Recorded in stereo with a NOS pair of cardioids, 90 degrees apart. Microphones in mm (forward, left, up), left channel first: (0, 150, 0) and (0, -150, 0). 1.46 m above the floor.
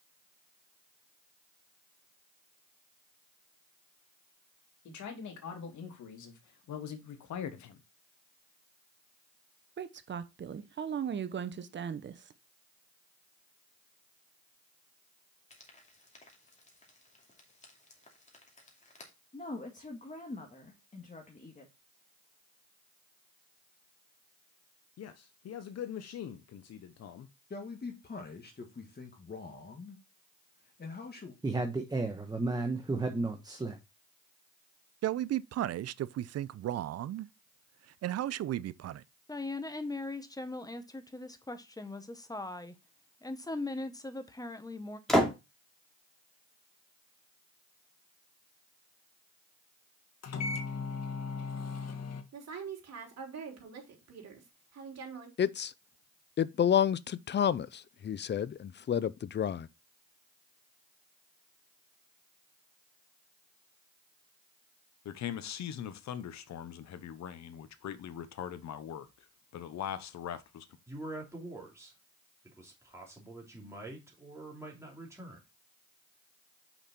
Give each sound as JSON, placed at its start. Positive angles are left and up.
{"t": 4.8, "sound": "a man speaking", "azimuth_deg": 70, "distance_m": 3.0}
{"t": 9.8, "sound": "a woman speaking", "azimuth_deg": -40, "distance_m": 0.8}
{"t": 15.5, "sound": "frying", "azimuth_deg": 25, "distance_m": 2.5}
{"t": 19.3, "sound": "a woman speaking", "azimuth_deg": 25, "distance_m": 1.9}
{"t": 25.0, "sound": "a man speaking", "azimuth_deg": 55, "distance_m": 0.9}
{"t": 27.5, "sound": "a man speaking", "azimuth_deg": 30, "distance_m": 1.8}
{"t": 31.4, "sound": "a man speaking", "azimuth_deg": -15, "distance_m": 1.1}
{"t": 35.0, "sound": "a man speaking", "azimuth_deg": -55, "distance_m": 0.5}
{"t": 39.3, "sound": "a woman speaking", "azimuth_deg": 10, "distance_m": 1.2}
{"t": 45.1, "sound": "a door slam", "azimuth_deg": 0, "distance_m": 2.5}
{"t": 50.2, "sound": "a microwave", "azimuth_deg": 55, "distance_m": 1.5}
{"t": 52.3, "sound": "a woman speaking", "azimuth_deg": -60, "distance_m": 3.5}
{"t": 55.4, "sound": "a man speaking", "azimuth_deg": 35, "distance_m": 0.5}
{"t": 65.0, "sound": "a man speaking", "azimuth_deg": 65, "distance_m": 1.0}
{"t": 70.9, "sound": "a man speaking", "azimuth_deg": -10, "distance_m": 3.0}